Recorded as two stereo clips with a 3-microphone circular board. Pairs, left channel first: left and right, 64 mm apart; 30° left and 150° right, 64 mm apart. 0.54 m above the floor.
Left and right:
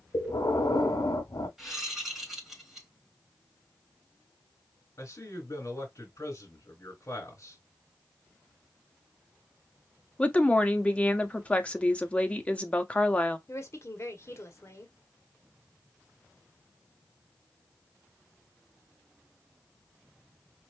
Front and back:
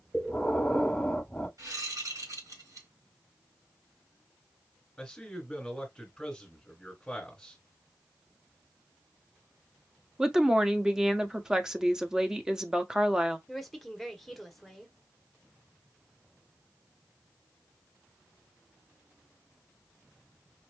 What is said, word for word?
I see you've been elected president of your class. With the morning began the perplexities of Lady Isabel Carlyle. You were speaking very heedlessly.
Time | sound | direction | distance
0.1 | breathing | 105° left | 1.3 m
1.6 | a whoosh | 175° right | 3 m
5.0 | a man speaking | 110° left | 2.0 m
10.2 | a woman speaking | 140° left | 0.7 m
13.5 | a woman speaking | 115° left | 1.2 m